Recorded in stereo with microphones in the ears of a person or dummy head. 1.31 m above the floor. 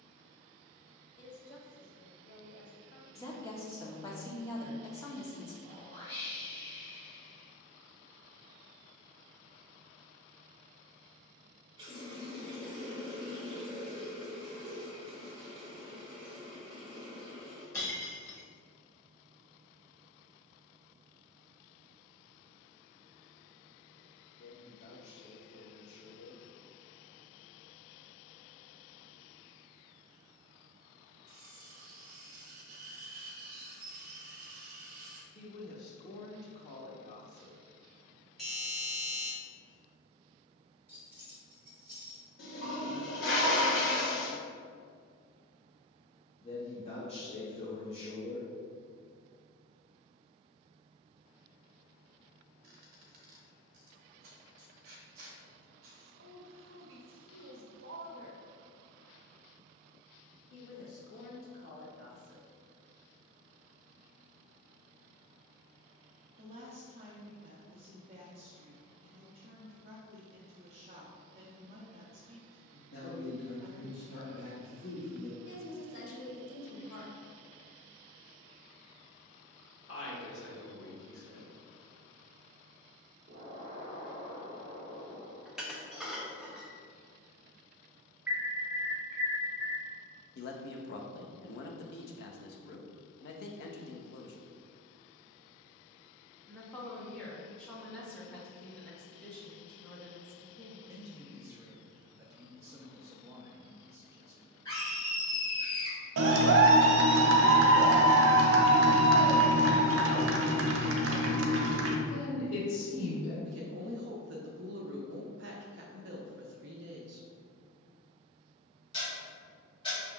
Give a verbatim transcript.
Zap gas stove by steaming the other at some distance. He would have scorned to call it gossip. Then he vouchsafed over his shoulder. Oh no, it's he, his father. He would have scorned to call it gossip. The last time we met was in Bank Street, and I turned roughly into a shop that he might not speak to me. That would be a good good start back to food for you. His was essentially a thinking heart. I guess I don't read these anymore. He left me abruptly and went up the beach past this group, and I think entered the enclosure. In the following year, Shalmaneser had to lead an expedition into northern Mesopotamian. Into Israel, that he the symbol of sublime, he suggested. And it seemed, and we can only hope that the Boolaroo won't pack Captain Bill for three days.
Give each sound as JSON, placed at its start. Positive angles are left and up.
{"t": 1.2, "sound": "a woman speaking", "side_deg": 70, "distance_m": 0.9}
{"t": 3.1, "sound": "a woman speaking", "side_deg": 10, "distance_m": 0.8}
{"t": 5.6, "sound": "a whoosh", "side_deg": 20, "distance_m": 1.3}
{"t": 11.8, "sound": "a running tap", "side_deg": -30, "distance_m": 0.9}
{"t": 17.7, "sound": "breaking glass", "side_deg": 20, "distance_m": 0.7}
{"t": 24.4, "sound": "a man speaking", "side_deg": 30, "distance_m": 1.0}
{"t": 31.3, "sound": "cutlery clinking", "side_deg": -55, "distance_m": 0.8}
{"t": 35.4, "sound": "a woman speaking", "side_deg": 50, "distance_m": 0.6}
{"t": 38.4, "sound": "a doorbell", "side_deg": -5, "distance_m": 1.3}
{"t": 40.9, "sound": "keys jangling", "side_deg": -15, "distance_m": 1.2}
{"t": 42.4, "sound": "a toilet flushing", "side_deg": 65, "distance_m": 1.5}
{"t": 46.4, "sound": "a man speaking", "side_deg": 30, "distance_m": 0.7}
{"t": 52.6, "sound": "a squeak", "side_deg": -60, "distance_m": 1.0}
{"t": 56.2, "sound": "a woman speaking", "side_deg": -75, "distance_m": 0.9}
{"t": 60.5, "sound": "a woman speaking", "side_deg": 60, "distance_m": 1.6}
{"t": 66.4, "sound": "a woman speaking", "side_deg": -40, "distance_m": 0.6}
{"t": 72.9, "sound": "a man speaking", "side_deg": 55, "distance_m": 1.1}
{"t": 75.4, "sound": "a woman speaking", "side_deg": 70, "distance_m": 1.8}
{"t": 79.9, "sound": "a woman speaking", "side_deg": 65, "distance_m": 1.4}
{"t": 83.3, "sound": "an explosion", "side_deg": -50, "distance_m": 1.0}
{"t": 85.5, "sound": "dishes clattering", "side_deg": -5, "distance_m": 0.6}
{"t": 88.3, "sound": "an alarm", "side_deg": -10, "distance_m": 0.8}
{"t": 90.3, "sound": "a man speaking", "side_deg": 55, "distance_m": 0.7}
{"t": 96.5, "sound": "a woman speaking", "side_deg": 5, "distance_m": 1.0}
{"t": 100.9, "sound": "a man speaking", "side_deg": -20, "distance_m": 0.7}
{"t": 104.7, "sound": "a scream", "side_deg": 15, "distance_m": 1.7}
{"t": 106.2, "sound": "a clap", "side_deg": -85, "distance_m": 0.6}
{"t": 112.0, "sound": "a woman speaking", "side_deg": 85, "distance_m": 1.7}
{"t": 113.4, "sound": "a woman speaking", "side_deg": -70, "distance_m": 0.7}
{"t": 118.9, "sound": "ticking", "side_deg": 25, "distance_m": 1.1}